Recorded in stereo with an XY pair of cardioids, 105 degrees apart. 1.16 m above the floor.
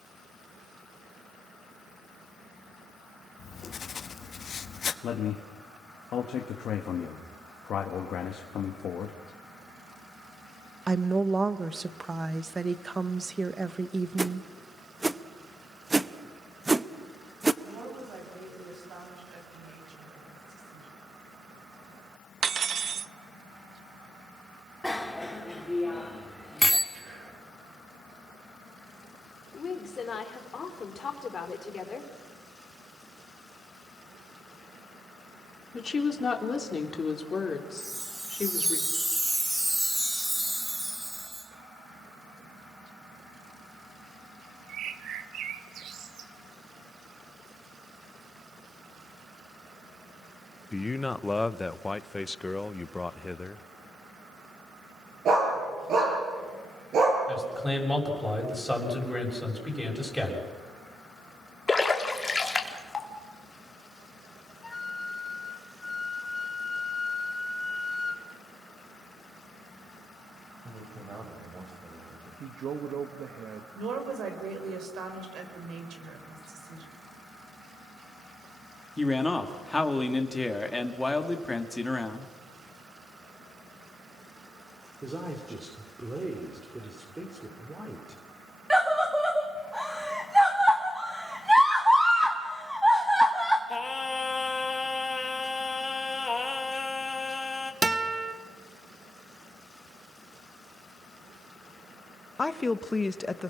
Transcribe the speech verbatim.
Let me. I'll take the tray from you, cried old Grannis, coming forward. I'm no longer surprised that he comes here every evening. Wiggs and I have often talked about it together. But she was not listening to his words. She was re- Do you not love that white-faced girl you brought hither? As the clan multiplied, the sons and grandsons began to scatter. He drove it over the head. Nor was I greatly astonished at the nature of his decision. He ran off, howling in terror and wildly prancing around. His eyes just blazed, but his face was white. No! No! No! I feel pleased at the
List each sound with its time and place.
3.4 s writing: 45° left, 1.1 m
5.0 s a man speaking: 60° left, 1.7 m
10.9 s a woman speaking: 25° right, 1.1 m
14.2 s a whoosh: 15° right, 0.8 m
17.6 s a woman speaking: 65° right, 8 m
22.4 s cutlery clinking: 50° right, 0.7 m
24.8 s a bicycle bell: 5° left, 2 m
26.9 s whispering: 60° right, 10 m
29.5 s a woman speaking: 40° left, 4.5 m
35.7 s a woman speaking: 35° left, 3.5 m
37.8 s a chime: 15° right, 9 m
44.7 s a bird: 70° right, 1.4 m
50.7 s a man speaking: 15° left, 0.8 m
55.2 s a dog barking: 65° right, 9.5 m
57.3 s a man speaking: straight ahead, 6.5 m
61.7 s a splash: 25° left, 2.5 m
64.6 s a flute: 25° left, 1.4 m
70.6 s a man speaking: 40° right, 6 m
72.4 s a man speaking: 65° right, 1.7 m
73.8 s a woman speaking: 70° right, 4.5 m
79.0 s a man speaking: 15° left, 2.5 m
85.0 s a man speaking: 25° right, 3 m
88.7 s a scream: 5° right, 1.5 m
93.7 s singing: 25° left, 1.6 m
97.8 s a guitar: 20° right, 1.7 m
102.4 s a woman speaking: 20° left, 1.0 m